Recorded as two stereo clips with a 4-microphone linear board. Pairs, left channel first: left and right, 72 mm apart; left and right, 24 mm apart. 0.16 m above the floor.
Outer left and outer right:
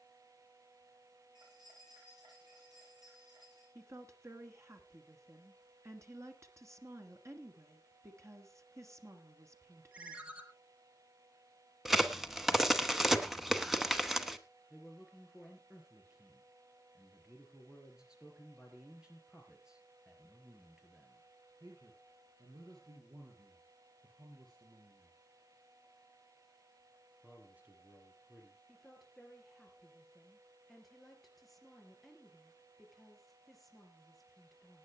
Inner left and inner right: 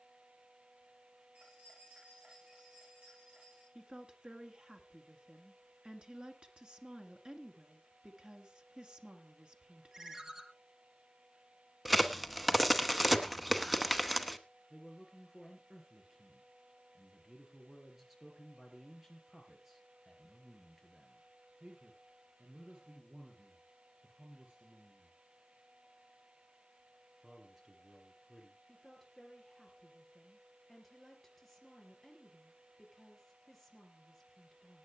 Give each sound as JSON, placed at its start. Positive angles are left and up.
{"t": 1.4, "sound": "keys jangling", "side_deg": -85, "distance_m": 9.0}
{"t": 3.8, "sound": "a woman speaking", "side_deg": -45, "distance_m": 1.8}
{"t": 9.9, "sound": "a ringtone", "side_deg": -20, "distance_m": 1.8}
{"t": 11.8, "sound": "a crack", "side_deg": 0, "distance_m": 0.8}
{"t": 14.7, "sound": "a man speaking", "side_deg": -10, "distance_m": 3.5}
{"t": 21.6, "sound": "a man speaking", "side_deg": -65, "distance_m": 3.5}
{"t": 27.2, "sound": "a man speaking", "side_deg": -20, "distance_m": 4.0}
{"t": 28.7, "sound": "a woman speaking", "side_deg": 0, "distance_m": 3.5}